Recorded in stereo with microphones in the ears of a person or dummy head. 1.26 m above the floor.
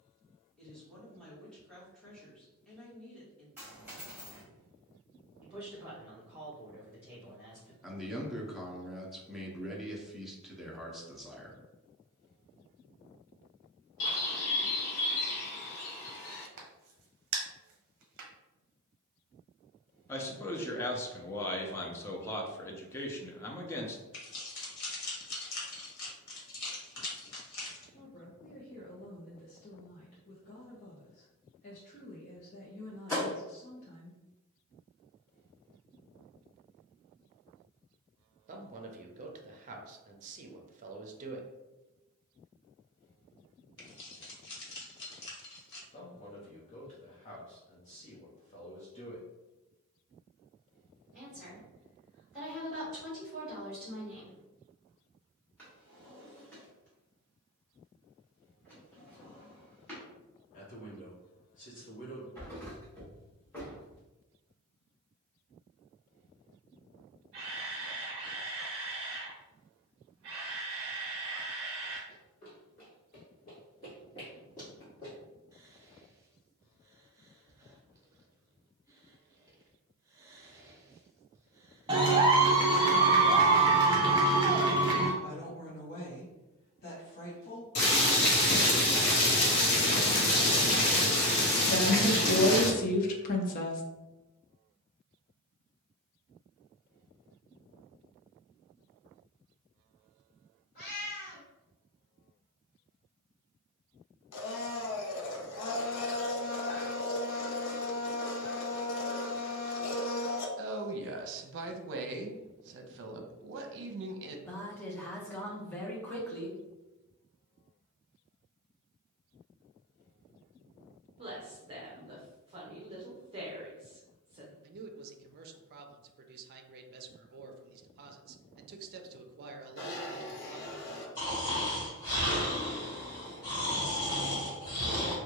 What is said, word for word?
It is one of my witchcraft treasures, and I need it in... He pushed a button on the call board over the table and asked him. And the younger comrades made ready a feast to their heart's desire. I suppose you're asking why, if I'm so hot for education, I'm against it. Barbara, we are here alone in this still night, with God above us, as truly as that you and I will sometime. Some one of you go to the house and see what the fellow is doing. Some one of you go to the house and see what the fellow is doing. Answer, that I have about twenty-four dollars to my name. At the window sits the widowed... Well-received princess. Oh yes, by the way, said Philip, what evening is... But it has gone very quickly. Bless them, the funny little fairies, said. I knew it was a commercial problem to produce high-grade mesmer ore from these deposits, and took steps to acquire a large amount of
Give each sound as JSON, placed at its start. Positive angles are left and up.
{"t": 0.6, "sound": "a woman speaking", "side_deg": 10, "distance_m": 1.5}
{"t": 3.6, "sound": "a dropped coin", "side_deg": -10, "distance_m": 1.7}
{"t": 5.4, "sound": "a man speaking", "side_deg": -5, "distance_m": 1.9}
{"t": 7.8, "sound": "a man speaking", "side_deg": 5, "distance_m": 0.7}
{"t": 14.0, "sound": "a bird", "side_deg": 65, "distance_m": 0.8}
{"t": 16.6, "sound": "a crack", "side_deg": -55, "distance_m": 0.7}
{"t": 20.1, "sound": "a man speaking", "side_deg": 15, "distance_m": 0.6}
{"t": 24.1, "sound": "keys jangling", "side_deg": 75, "distance_m": 1.2}
{"t": 27.9, "sound": "a woman speaking", "side_deg": 40, "distance_m": 0.7}
{"t": 33.1, "sound": "a thud", "side_deg": 10, "distance_m": 0.6}
{"t": 38.5, "sound": "a man speaking", "side_deg": -40, "distance_m": 0.6}
{"t": 43.8, "sound": "keys jangling", "side_deg": 55, "distance_m": 1.2}
{"t": 45.9, "sound": "a man speaking", "side_deg": 35, "distance_m": 0.9}
{"t": 51.1, "sound": "a woman speaking", "side_deg": 0, "distance_m": 1.9}
{"t": 55.6, "sound": "a drawer", "side_deg": 5, "distance_m": 1.1}
{"t": 60.5, "sound": "a man speaking", "side_deg": 45, "distance_m": 1.2}
{"t": 62.4, "sound": "a thud", "side_deg": 10, "distance_m": 1.7}
{"t": 67.3, "sound": "a camera shutter", "side_deg": -30, "distance_m": 0.7}
{"t": 72.1, "sound": "running footsteps", "side_deg": 45, "distance_m": 1.7}
{"t": 75.5, "sound": "whispering", "side_deg": -15, "distance_m": 0.9}
{"t": 81.9, "sound": "a clap", "side_deg": -25, "distance_m": 0.7}
{"t": 85.2, "sound": "a woman speaking", "side_deg": 55, "distance_m": 1.4}
{"t": 87.8, "sound": "boiling", "side_deg": 60, "distance_m": 1.3}
{"t": 91.7, "sound": "a woman speaking", "side_deg": 45, "distance_m": 0.7}
{"t": 100.8, "sound": "a cat meowing", "side_deg": 50, "distance_m": 1.4}
{"t": 104.3, "sound": "a blender", "side_deg": 65, "distance_m": 0.7}
{"t": 110.6, "sound": "a woman speaking", "side_deg": -70, "distance_m": 0.6}
{"t": 114.5, "sound": "a man speaking", "side_deg": 15, "distance_m": 0.9}
{"t": 121.2, "sound": "a woman speaking", "side_deg": -25, "distance_m": 0.7}
{"t": 124.6, "sound": "a man speaking", "side_deg": -50, "distance_m": 0.5}
{"t": 129.8, "sound": "a zipper", "side_deg": 60, "distance_m": 0.8}
{"t": 131.2, "sound": "snoring", "side_deg": 30, "distance_m": 2.0}